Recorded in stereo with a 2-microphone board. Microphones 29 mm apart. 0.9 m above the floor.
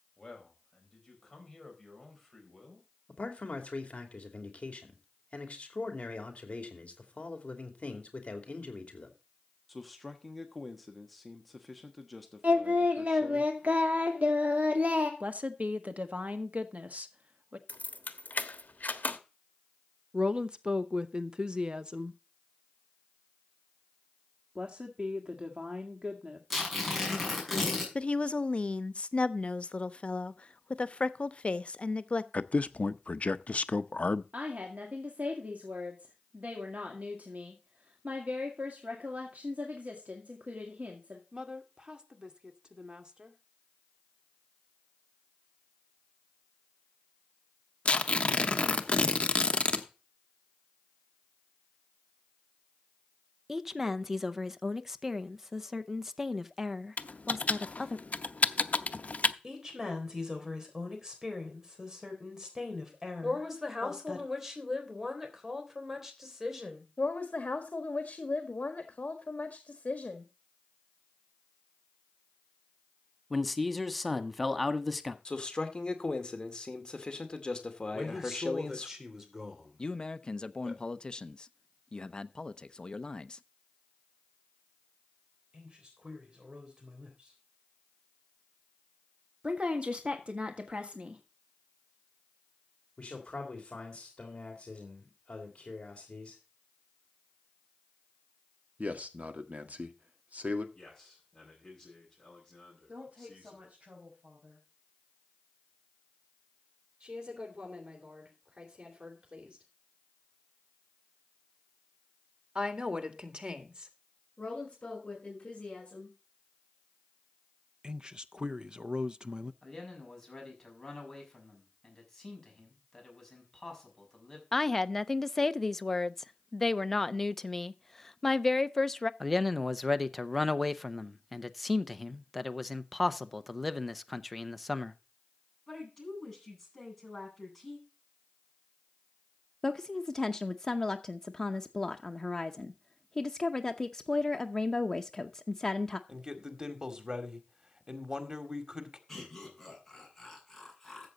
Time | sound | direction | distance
0.2 | a man speaking | 20° left (ahead or behind) | 6 m
3.1 | a man speaking | 45° left (ahead or behind) | 3 m
9.7 | a man speaking | centre (ahead or behind) | 1.3 m
12.4 | singing | 70° right (ahead or behind) | 2.5 m
15.2 | a woman speaking | 60° right (ahead or behind) | 1.4 m
17.7 | keys jangling | 80° left | 1.2 m
20.1 | a woman speaking | 30° right (ahead or behind) | 0.7 m
24.6 | a woman speaking | 40° right (ahead or behind) | 1.4 m
26.5 | tearing paper | centre (ahead or behind) | 6.5 m
27.9 | a woman speaking | 45° left (ahead or behind) | 0.8 m
32.3 | a man speaking | 50° left (ahead or behind) | 0.6 m
34.3 | a woman speaking | 65° right (ahead or behind) | 2 m
41.3 | a woman speaking | 30° right (ahead or behind) | 2 m
47.9 | tearing paper | 40° left (ahead or behind) | 1.1 m
53.5 | a woman speaking | 10° right (ahead or behind) | 0.8 m
57.0 | typing on a keyboard | 60° left (ahead or behind) | 0.7 m
59.4 | a woman speaking | 20° right (ahead or behind) | 4 m
63.2 | a woman speaking | 15° right (ahead or behind) | 3 m
67.0 | a woman speaking | 65° left (ahead or behind) | 1.5 m
73.3 | a man speaking | centre (ahead or behind) | 1.2 m
75.2 | a man speaking | 30° left (ahead or behind) | 2 m
77.9 | a man speaking | 15° right (ahead or behind) | 3.5 m
79.8 | a man speaking | 30° left (ahead or behind) | 0.7 m
85.5 | a man speaking | 35° right (ahead or behind) | 3.5 m
89.4 | a woman speaking | 40° right (ahead or behind) | 1.6 m
93.0 | a man speaking | 35° left (ahead or behind) | 3 m
98.8 | a man speaking | 60° right (ahead or behind) | 1.8 m
100.8 | a man speaking | 15° left (ahead or behind) | 9.5 m
102.9 | a woman speaking | 55° right (ahead or behind) | 4.5 m
107.0 | a woman speaking | 50° right (ahead or behind) | 3 m
112.5 | a woman speaking | 40° right (ahead or behind) | 2 m
114.4 | a woman speaking | 40° left (ahead or behind) | 8 m
117.8 | a man speaking | 30° right (ahead or behind) | 0.5 m
119.6 | a man speaking | 15° left (ahead or behind) | 6 m
124.5 | a woman speaking | 10° left (ahead or behind) | 0.7 m
129.2 | a man speaking | 5° right (ahead or behind) | 0.8 m
135.7 | a woman speaking | 10° left (ahead or behind) | 9 m
139.6 | a woman speaking | 15° left (ahead or behind) | 0.7 m
146.1 | a man speaking | 30° right (ahead or behind) | 2 m
149.1 | laughter | 5° left (ahead or behind) | 7.5 m